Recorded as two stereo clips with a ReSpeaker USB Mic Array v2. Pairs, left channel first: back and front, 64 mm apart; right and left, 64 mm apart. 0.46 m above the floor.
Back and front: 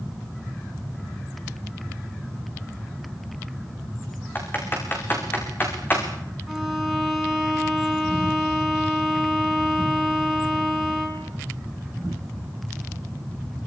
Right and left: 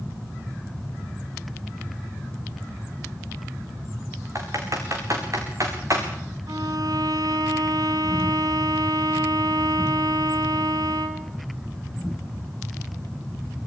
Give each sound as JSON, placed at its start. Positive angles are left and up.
{"t": 4.3, "sound": "typing on a keyboard", "azimuth_deg": 120, "distance_m": 6.0}
{"t": 6.5, "sound": "a violin", "azimuth_deg": 85, "distance_m": 3.5}